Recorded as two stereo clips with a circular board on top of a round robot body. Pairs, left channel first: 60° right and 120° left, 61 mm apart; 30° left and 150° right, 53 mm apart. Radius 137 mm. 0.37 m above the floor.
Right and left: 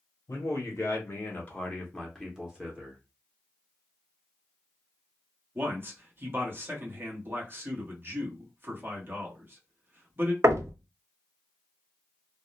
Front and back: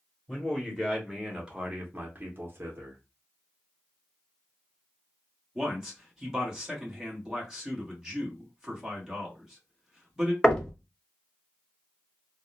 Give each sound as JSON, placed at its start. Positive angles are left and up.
{"t": 0.3, "sound": "a man speaking", "azimuth_deg": -40, "distance_m": 1.2}
{"t": 5.5, "sound": "a man speaking", "azimuth_deg": 140, "distance_m": 1.3}
{"t": 10.4, "sound": "knocking", "azimuth_deg": 105, "distance_m": 0.7}